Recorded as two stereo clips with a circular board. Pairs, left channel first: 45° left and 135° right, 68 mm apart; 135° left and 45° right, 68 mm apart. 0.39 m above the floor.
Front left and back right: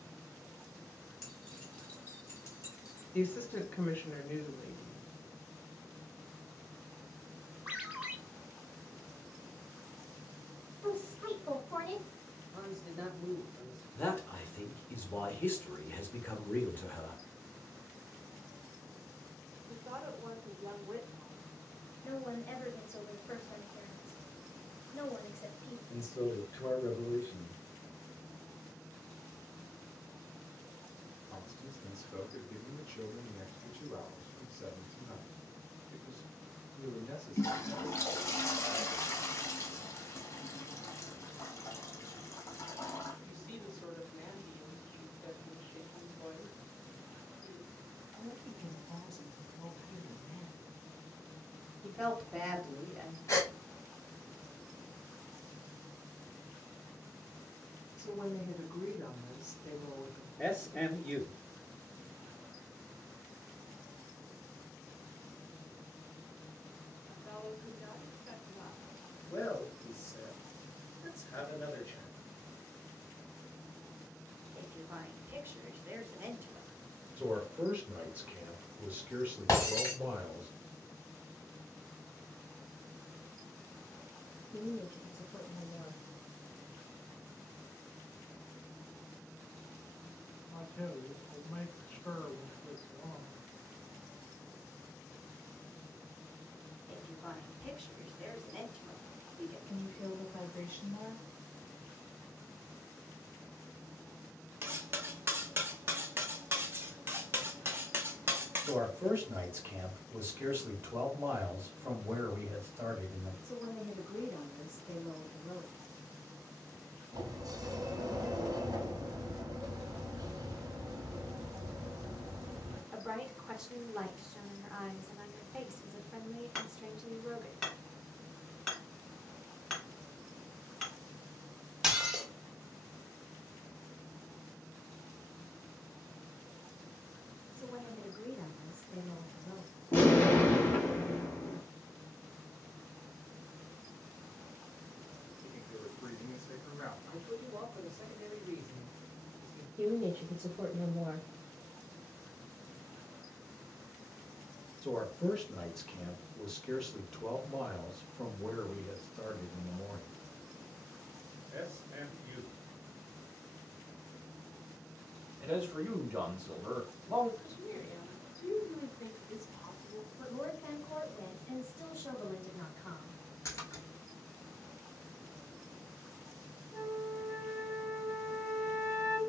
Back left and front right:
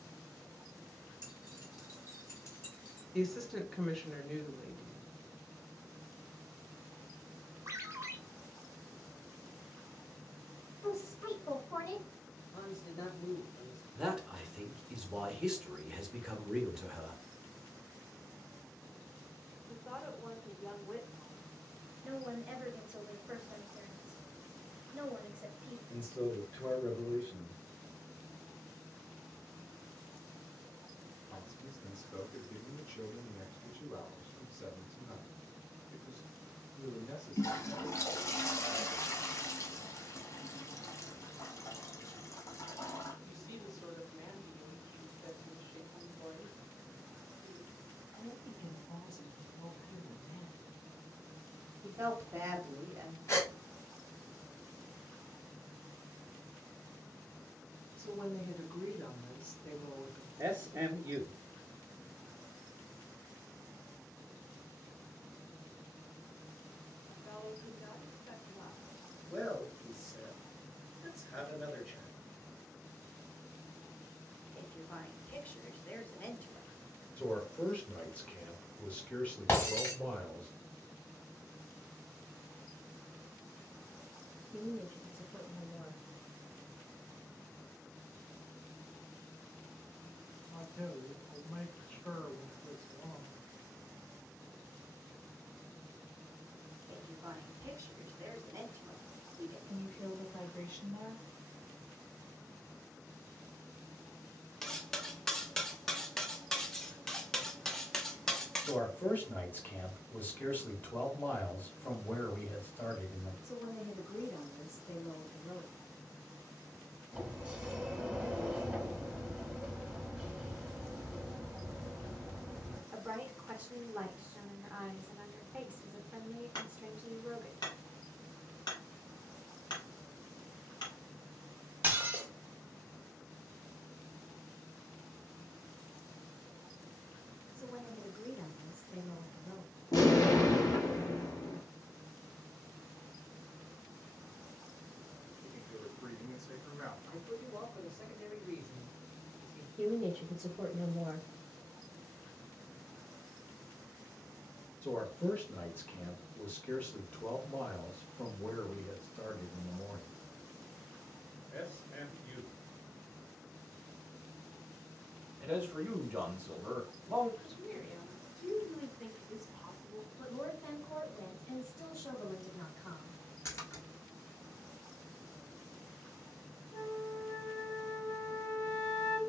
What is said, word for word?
The assistant commissioner knew the lady. Oh, spiteful hornet. Hans did not move from his... That, I think, is why history has become real to her. He thought it was a young witch. No one ever gets over first appearance. No one except people. And still, to our revelation. Constance then spoke of giving the children the extra two hours from seven to nine. It was really necessary. You see the sort of man he is, she said in a shaking voice. He, Letty can pause and think no better than that. He felt badly and... So when they had agreed on this, they wrote S M U. A fellow could not expect much. Well, he said, let's have another chat. If you're buying pictures, there's an end to it. So our first night's camp was scarcely twelve miles. Diminution support no more. I tell you, it'll make a stir when it gets along. If you're buying pictures, there's an end to it. You get. Can you feel the vibration there? So our first night's camp was scarcely twelve miles from where we had started in the... So when they had agreed on this, they lowered the rope. A bright, questioning light shone in her eyes, and on her face was a friendly and strangely rugged. So when they had agreed on this, they lowered the rope. You can feel it breathing inside your mouth. I put you off with a secondary reason. You see, human nature could support no more. So our first night's camp was scarcely twelve miles from where we had started in the morning. S M U. And as for you, John Silver, well... But Miriam, do you really think it is possible? But Lord Fancourt went, and still Chauvelin did not come.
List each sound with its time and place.
1.2 s keys jangling: 130° left, 1.8 m; by 3.0 s 65° left, 1.3 m
3.1 s a woman speaking: 55° left, 0.9 m
7.7 s a ringtone: 70° right, 0.9 m
10.8 s a woman speaking: 105° left, 1.6 m
12.5 s a man speaking: 125° left, 1.7 m
13.9 s a man speaking: 25° left, 0.9 m
19.7 s a woman speaking: 150° right, 1.1 m
22.0 s a woman speaking: 20° left, 1.0 m
25.9 s a man speaking: 75° left, 1.4 m
31.3 s a man speaking: 100° left, 1.3 m
37.4 s a toilet flushing: 90° left, 0.7 m
43.2 s a woman speaking: 115° left, 2.0 m
48.1 s a woman speaking: 125° left, 2.0 m
51.8 s a woman speaking: 55° right, 1.0 m
53.3 s a gasp: 90° left, 1.0 m
58.0 s a woman speaking: 75° left, 2 m
60.4 s a man speaking: 20° right, 0.8 m
67.1 s a woman speaking: 130° left, 2.5 m
69.2 s a man speaking: 50° left, 1.3 m
74.5 s a woman speaking: 170° right, 1.0 m
77.2 s a man speaking: 175° right, 1.3 m
79.5 s breaking glass: 85° left, 1.9 m
84.5 s a woman speaking: 70° left, 1.8 m
90.5 s a man speaking: 85° left, 1.0 m
96.9 s a woman speaking: 50° right, 1.1 m
99.7 s a woman speaking: 95° left, 1.7 m
104.6 s cutlery clinking: 150° right, 0.6 m
108.6 s a man speaking: 175° right, 1.2 m
113.4 s a woman speaking: 100° left, 1.8 m
117.1 s a sliding door: 120° right, 0.8 m
122.9 s a woman speaking: 75° right, 0.8 m
126.5 s hammering: 125° left, 1.6 m
131.8 s dishes clattering: 65° right, 0.5 m
137.6 s a woman speaking: 90° left, 0.9 m
139.9 s an explosion: 105° left, 1.3 m
145.4 s a man speaking: 50° left, 1.7 m
147.1 s a man speaking: 135° right, 1.2 m
149.8 s a woman speaking: 120° right, 0.8 m
154.8 s a man speaking: 120° left, 0.9 m
161.5 s a man speaking: 175° right, 1.1 m
165.4 s a man speaking: 85° right, 1.0 m
167.4 s a woman speaking: 45° left, 1.2 m
170.2 s a woman speaking: 100° left, 2 m
173.4 s a splash: 90° left, 1.1 m
176.7 s a flute: 145° left, 1.7 m